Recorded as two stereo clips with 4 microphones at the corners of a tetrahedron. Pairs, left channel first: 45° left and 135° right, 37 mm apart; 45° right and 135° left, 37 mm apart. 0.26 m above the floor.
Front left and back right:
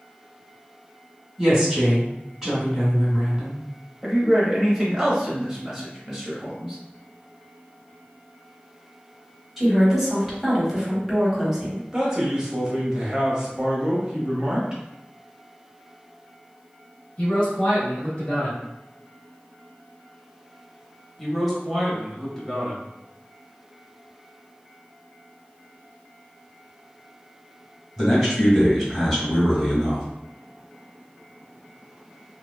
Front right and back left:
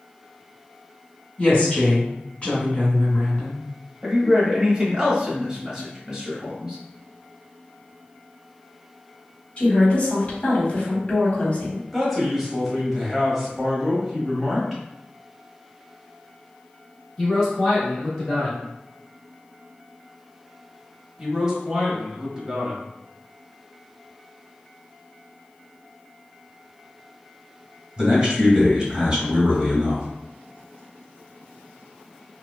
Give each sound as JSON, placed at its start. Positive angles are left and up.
{"t": 1.4, "sound": "a woman speaking", "azimuth_deg": -40, "distance_m": 1.7}
{"t": 4.0, "sound": "a man speaking", "azimuth_deg": 155, "distance_m": 1.0}
{"t": 9.6, "sound": "a woman speaking", "azimuth_deg": -50, "distance_m": 1.1}
{"t": 11.9, "sound": "a man speaking", "azimuth_deg": -145, "distance_m": 1.0}
{"t": 17.2, "sound": "a man speaking", "azimuth_deg": 40, "distance_m": 1.4}
{"t": 21.2, "sound": "a man speaking", "azimuth_deg": 115, "distance_m": 0.9}
{"t": 28.0, "sound": "a man speaking", "azimuth_deg": 130, "distance_m": 1.3}